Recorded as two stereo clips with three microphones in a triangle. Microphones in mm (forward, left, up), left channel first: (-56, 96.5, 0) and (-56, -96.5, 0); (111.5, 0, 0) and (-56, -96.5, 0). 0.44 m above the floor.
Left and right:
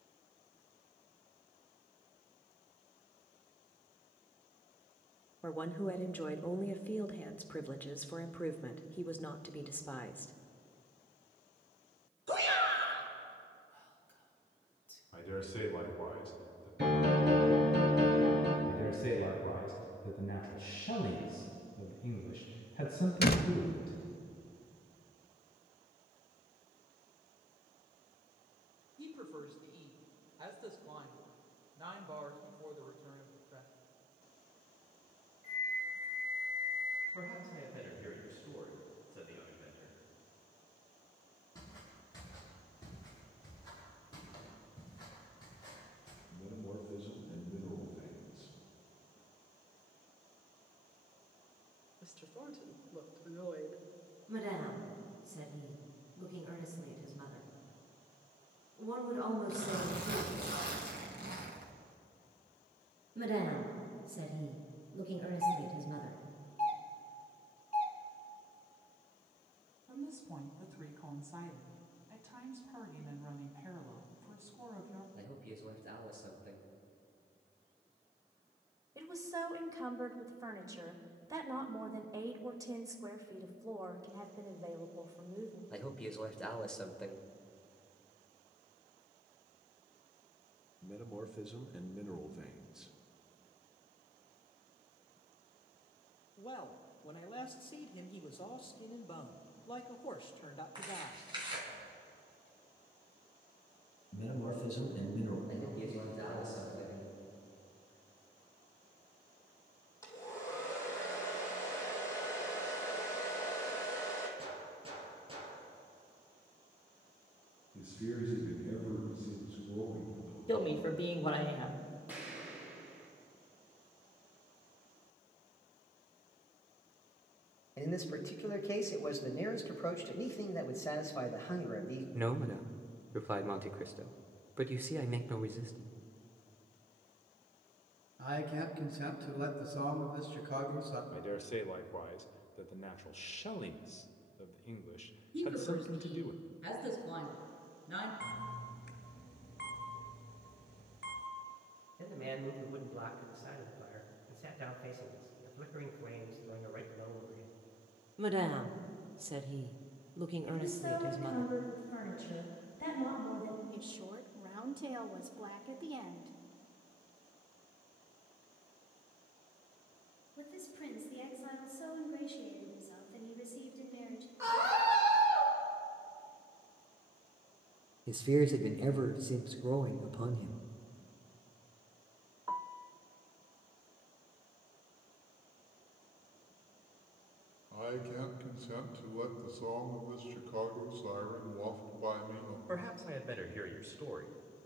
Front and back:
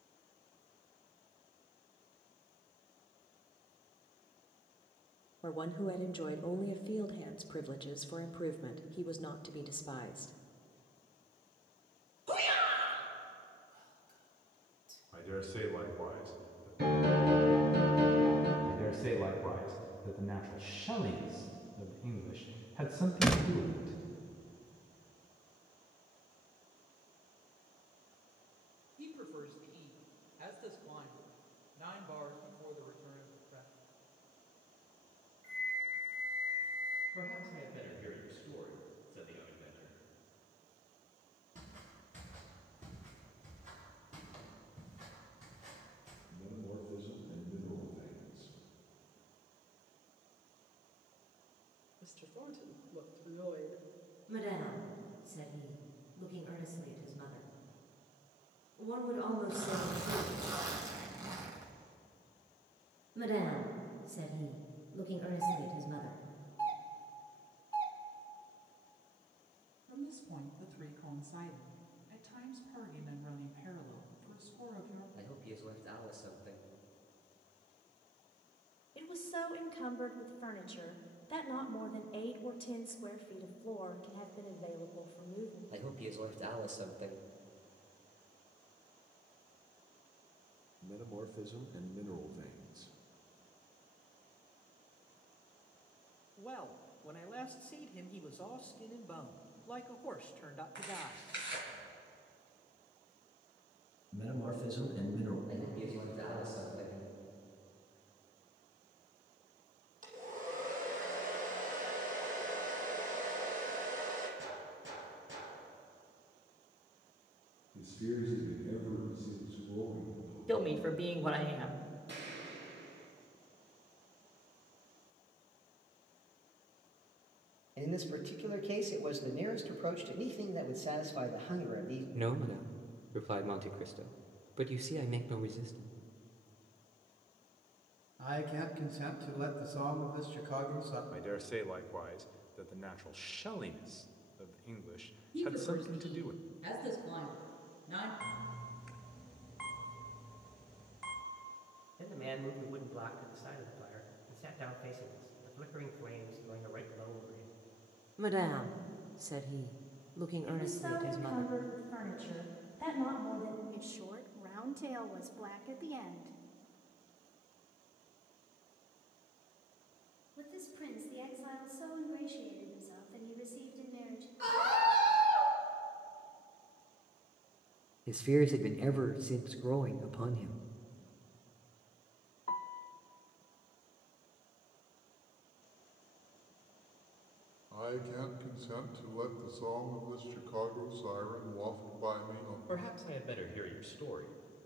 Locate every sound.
5.4 s a woman speaking: 25° left, 0.9 m
12.3 s a shout: 90° right, 4 m
13.7 s whispering: 170° left, 4 m
15.1 s a man speaking: 150° left, 4 m
16.8 s a piano: 120° right, 4.5 m
18.6 s a man speaking: 125° left, 2.5 m
23.2 s a door slam: 115° left, 0.9 m
29.0 s a woman speaking: 145° right, 1.6 m
35.4 s a flute: 145° left, 7.5 m
37.1 s a man speaking: 160° right, 4.5 m
41.5 s footsteps: 160° left, 6.5 m; by 46.2 s 155° left, 9.5 m
46.3 s a man speaking: straight behind, 5 m
52.0 s a woman speaking: 175° right, 1.7 m
54.3 s a woman speaking: 160° right, 4.5 m
59.5 s a zipper: 80° right, 2.5 m
63.1 s a woman speaking: 125° right, 5.5 m
65.4 s a doorbell: 95° left, 2 m
69.9 s a woman speaking: 165° right, 2.5 m
75.1 s a man speaking: 125° right, 3 m
79.0 s a woman speaking: 25° right, 1.9 m
85.7 s a man speaking: 175° left, 1.5 m
90.8 s a man speaking: 170° right, 0.9 m
96.4 s a man speaking: 105° left, 1.1 m
100.8 s tearing paper: 155° right, 3.5 m
104.1 s a man speaking: 140° left, 4.5 m
105.5 s a man speaking: 155° left, 7.5 m
110.0 s a hair dryer: 165° left, 3 m
114.4 s a gunshot: 150° right, 4 m
117.7 s a man speaking: 170° right, 5.5 m
120.5 s a man speaking: 120° left, 1.5 m
122.1 s an explosion: 170° right, 4 m
127.8 s a man speaking: 160° left, 1.8 m
132.1 s a man speaking: 160° right, 0.9 m
138.2 s a man speaking: 115° right, 3 m
141.1 s a man speaking: 115° left, 0.9 m
145.3 s a woman speaking: 95° right, 5.5 m
148.2 s a camera shutter: 120° left, 1.7 m
152.0 s a man speaking: 100° right, 3 m
158.2 s a woman speaking: 100° right, 0.9 m
160.4 s a woman speaking: 130° left, 2.5 m
163.7 s a woman speaking: 100° right, 1.0 m
170.4 s a woman speaking: 150° left, 3 m
174.4 s a scream: 165° right, 7 m
178.1 s a man speaking: 75° right, 0.8 m
182.5 s a piano: 20° right, 0.6 m
187.7 s a man speaking: 90° right, 1.7 m
192.7 s a man speaking: 15° right, 1.9 m